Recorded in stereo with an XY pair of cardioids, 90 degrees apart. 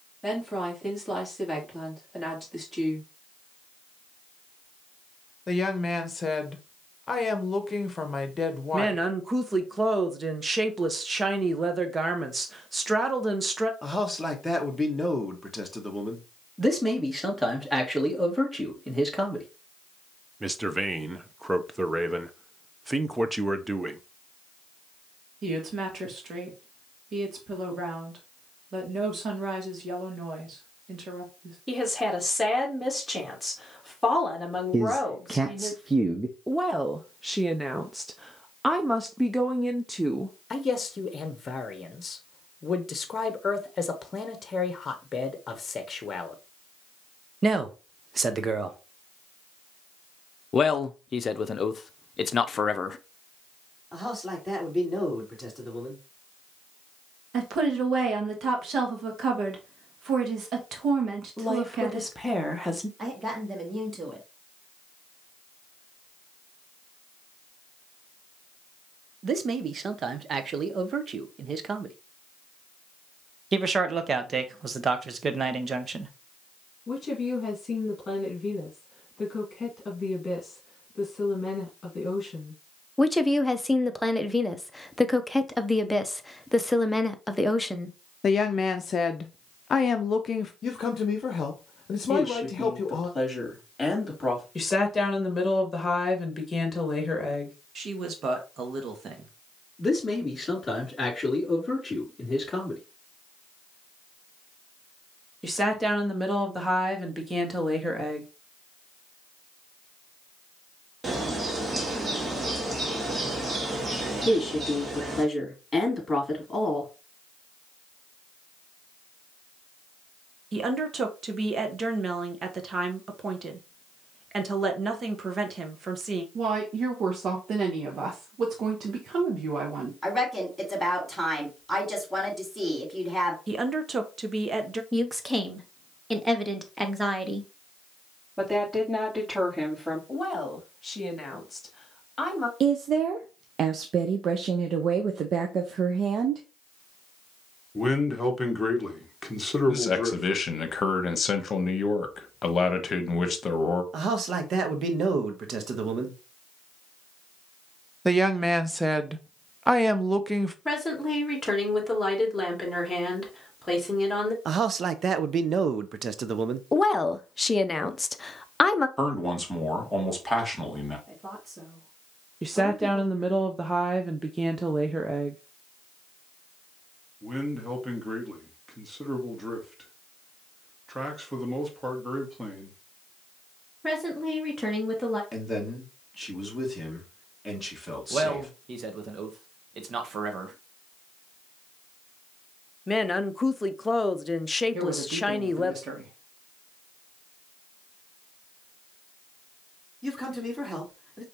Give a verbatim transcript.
Then fry thin slices of eggplant and add to the stew. The young man said, I am looking for my dead wife. Men uncouthly clothed in shapeless, shiny leather garments straddled and strut... A house like that would be known, protested the woman. This may be sometimes actually a virtue in his comedy. Mister Vane, croaked the raven, think what you are doing. He its mattress straight, he its pillow round. Let no sunrise's yellow noise interrupt this. He has had a sad mischance, fallen among his rogues. Cat's his... fugue. Well, she announced, I must be going in too. I guess you Anvarians would describe Earth as a planetary hotbed of sexuality. No, said the girl. Well, he said with an oath, it's not forever. A house like that would be known, protested the woman. I've put it away on the top shelf of a cupboard, for it is a torment to Life look at. This pair has... I have gotten them immune to it. This may be sometimes actually a virtue in his comedy. Keep a sharp lookout, Dick, was the doctor's good-night injunction. Which of you has seen the planet Venus, the coquette of the abyss, the Sillimene of the ocean? Which of you has seen the planet Venus, the coquette of the abyss, the Sillimene of the ocean? The young man said, I am looking... F You've come to me for help, and it's my right to help you all. Pleasure and the profit. She sat down in the middle of the hive and began to lay her egg. She was but a little thing. This may be sometimes actually a virtue in his comedy. She sat down in the middle of the hive and began to lay her egg. His should be the pleasure and the profit of all. He undertook to be at Durnmelling at the time appointed, and to let nothing prevent him from seeing. Why, you're worse off than any of us. What's going to become of you, I wonder? I reckon it's about time. I just wanted to see if you'd have... He undertook to be at Dur... Mewks came, in evident anxiety. But that did not deter him from... Well, she announced, I'm a... Is there? Asked Betty, brushing it away with the back of her hand. Wind helping greatly. Considerable this exhibition drift. Occurred in central New York, a latitude in which the aurora... A house like that would be known, protested the woman. The young man said, I am looking... Presently returning with the lighted lamp in her hand, placing it on the... A house like that would be known, protested the woman. Well, she announced, I'm a... Heard once more, almost passionately now. I thought so. She sat down in the middle of the hive and began to lay her egg. Wind helping greatly. Considerable drift. Tracks for the most part very plain. Presently returning with the light. And then she was with him, and she felt well, safe. Well, he said with an oath, it's not forever. Men uncouthly clothed in shapeless, shiny leather. You've come to me for help.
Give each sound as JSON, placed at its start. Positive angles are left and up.
{"t": 0.2, "sound": "a woman speaking", "azimuth_deg": -10, "distance_m": 3.0}
{"t": 5.5, "sound": "a woman speaking", "azimuth_deg": 30, "distance_m": 1.3}
{"t": 8.7, "sound": "a woman speaking", "azimuth_deg": -35, "distance_m": 1.2}
{"t": 13.8, "sound": "a man speaking", "azimuth_deg": 5, "distance_m": 1.5}
{"t": 16.6, "sound": "a man speaking", "azimuth_deg": -5, "distance_m": 1.9}
{"t": 20.4, "sound": "a man speaking", "azimuth_deg": -15, "distance_m": 0.7}
{"t": 25.4, "sound": "a woman speaking", "azimuth_deg": -60, "distance_m": 1.9}
{"t": 31.7, "sound": "a woman speaking", "azimuth_deg": 5, "distance_m": 2.5}
{"t": 34.7, "sound": "a man speaking", "azimuth_deg": -25, "distance_m": 0.6}
{"t": 36.5, "sound": "a woman speaking", "azimuth_deg": -10, "distance_m": 0.5}
{"t": 40.5, "sound": "a man speaking", "azimuth_deg": 40, "distance_m": 1.0}
{"t": 47.4, "sound": "a man speaking", "azimuth_deg": -45, "distance_m": 0.9}
{"t": 50.5, "sound": "a man speaking", "azimuth_deg": 50, "distance_m": 0.6}
{"t": 53.9, "sound": "a man speaking", "azimuth_deg": -5, "distance_m": 4.0}
{"t": 57.3, "sound": "a woman speaking", "azimuth_deg": -70, "distance_m": 1.6}
{"t": 61.4, "sound": "a woman speaking", "azimuth_deg": 0, "distance_m": 1.3}
{"t": 63.0, "sound": "a woman speaking", "azimuth_deg": -35, "distance_m": 2.0}
{"t": 69.2, "sound": "a man speaking", "azimuth_deg": -55, "distance_m": 0.8}
{"t": 73.5, "sound": "a man speaking", "azimuth_deg": -45, "distance_m": 0.9}
{"t": 76.9, "sound": "a woman speaking", "azimuth_deg": 35, "distance_m": 2.0}
{"t": 83.0, "sound": "a woman speaking", "azimuth_deg": 5, "distance_m": 0.8}
{"t": 88.2, "sound": "a woman speaking", "azimuth_deg": 45, "distance_m": 0.5}
{"t": 90.6, "sound": "a man speaking", "azimuth_deg": 55, "distance_m": 0.7}
{"t": 92.1, "sound": "a woman speaking", "azimuth_deg": 20, "distance_m": 3.0}
{"t": 94.5, "sound": "a woman speaking", "azimuth_deg": 20, "distance_m": 1.9}
{"t": 97.8, "sound": "a man speaking", "azimuth_deg": -65, "distance_m": 1.5}
{"t": 99.8, "sound": "a man speaking", "azimuth_deg": 30, "distance_m": 3.5}
{"t": 105.4, "sound": "a woman speaking", "azimuth_deg": -15, "distance_m": 1.6}
{"t": 111.0, "sound": "a bird", "azimuth_deg": -35, "distance_m": 2.0}
{"t": 114.2, "sound": "a woman speaking", "azimuth_deg": 25, "distance_m": 3.0}
{"t": 120.5, "sound": "a woman speaking", "azimuth_deg": -50, "distance_m": 1.2}
{"t": 126.3, "sound": "a woman speaking", "azimuth_deg": -65, "distance_m": 1.1}
{"t": 130.0, "sound": "a woman speaking", "azimuth_deg": -15, "distance_m": 4.0}
{"t": 133.5, "sound": "a woman speaking", "azimuth_deg": -40, "distance_m": 1.0}
{"t": 134.9, "sound": "a woman speaking", "azimuth_deg": -10, "distance_m": 1.1}
{"t": 138.4, "sound": "a woman speaking", "azimuth_deg": -10, "distance_m": 3.5}
{"t": 140.1, "sound": "a woman speaking", "azimuth_deg": 25, "distance_m": 2.5}
{"t": 142.6, "sound": "a woman speaking", "azimuth_deg": -65, "distance_m": 0.6}
{"t": 147.8, "sound": "a man speaking", "azimuth_deg": 15, "distance_m": 1.5}
{"t": 149.7, "sound": "a man speaking", "azimuth_deg": 50, "distance_m": 1.1}
{"t": 153.9, "sound": "a man speaking", "azimuth_deg": -70, "distance_m": 1.2}
{"t": 158.1, "sound": "a woman speaking", "azimuth_deg": -10, "distance_m": 0.7}
{"t": 160.7, "sound": "a woman speaking", "azimuth_deg": 10, "distance_m": 3.0}
{"t": 164.4, "sound": "a man speaking", "azimuth_deg": -60, "distance_m": 0.6}
{"t": 166.7, "sound": "a woman speaking", "azimuth_deg": 25, "distance_m": 0.6}
{"t": 169.0, "sound": "a man speaking", "azimuth_deg": 0, "distance_m": 1.9}
{"t": 171.1, "sound": "a woman speaking", "azimuth_deg": -25, "distance_m": 2.5}
{"t": 172.4, "sound": "a woman speaking", "azimuth_deg": -20, "distance_m": 0.5}
{"t": 177.2, "sound": "a man speaking", "azimuth_deg": -10, "distance_m": 1.7}
{"t": 183.8, "sound": "a woman speaking", "azimuth_deg": -10, "distance_m": 1.5}
{"t": 185.3, "sound": "a man speaking", "azimuth_deg": -5, "distance_m": 2.0}
{"t": 188.1, "sound": "a man speaking", "azimuth_deg": -60, "distance_m": 1.3}
{"t": 192.9, "sound": "a woman speaking", "azimuth_deg": 20, "distance_m": 0.6}
{"t": 194.7, "sound": "a man speaking", "azimuth_deg": -60, "distance_m": 1.9}
{"t": 200.0, "sound": "a man speaking", "azimuth_deg": -15, "distance_m": 3.0}